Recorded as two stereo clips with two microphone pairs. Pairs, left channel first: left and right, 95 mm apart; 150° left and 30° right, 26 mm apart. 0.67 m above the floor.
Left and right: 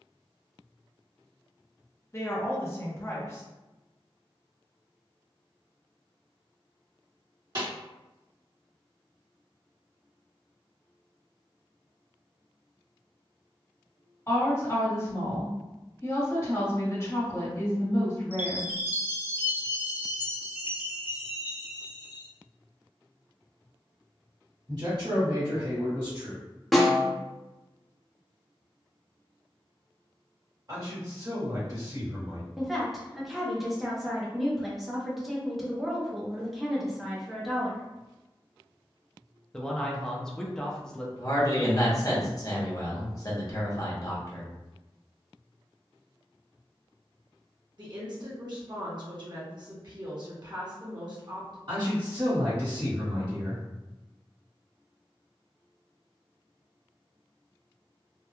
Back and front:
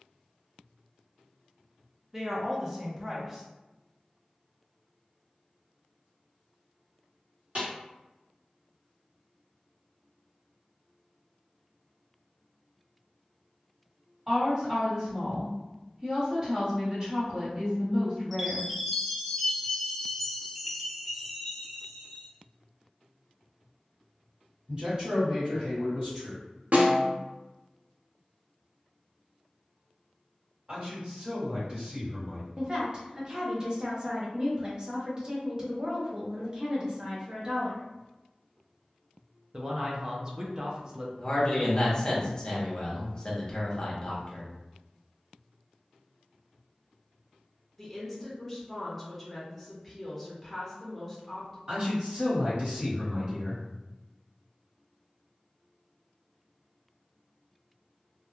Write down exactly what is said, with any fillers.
They are all the same price. Ours are the small. He also tells me the chocolate is the most rare. Conjecture of Major Hayward was true. I should so like to see her, Mike. In fact, a cabbie just outside of New Place offered to take me to the whirlpool on the Canada side for a dollar. The one-eyed Hans whipped off his lip. Hardly in that sense, Samuel, said the terrified doctor. The instant response which met this appeal surpassed the most opt- I should so like to see her, my dear.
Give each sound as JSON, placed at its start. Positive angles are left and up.
{"t": 2.1, "sound": "a woman speaking", "azimuth_deg": 40, "distance_m": 0.8}
{"t": 7.5, "sound": "a snare drum", "azimuth_deg": -60, "distance_m": 1.9}
{"t": 14.3, "sound": "a woman speaking", "azimuth_deg": 35, "distance_m": 1.7}
{"t": 18.3, "sound": "a chime", "azimuth_deg": -115, "distance_m": 0.5}
{"t": 24.7, "sound": "a man speaking", "azimuth_deg": -70, "distance_m": 1.7}
{"t": 26.7, "sound": "a snare drum", "azimuth_deg": -5, "distance_m": 0.7}
{"t": 30.7, "sound": "a man speaking", "azimuth_deg": -65, "distance_m": 1.7}
{"t": 32.6, "sound": "a woman speaking", "azimuth_deg": -10, "distance_m": 0.7}
{"t": 39.5, "sound": "a man speaking", "azimuth_deg": 0, "distance_m": 0.6}
{"t": 41.2, "sound": "a man speaking", "azimuth_deg": 110, "distance_m": 0.9}
{"t": 47.8, "sound": "a woman speaking", "azimuth_deg": -115, "distance_m": 1.0}
{"t": 51.7, "sound": "a man speaking", "azimuth_deg": -70, "distance_m": 1.8}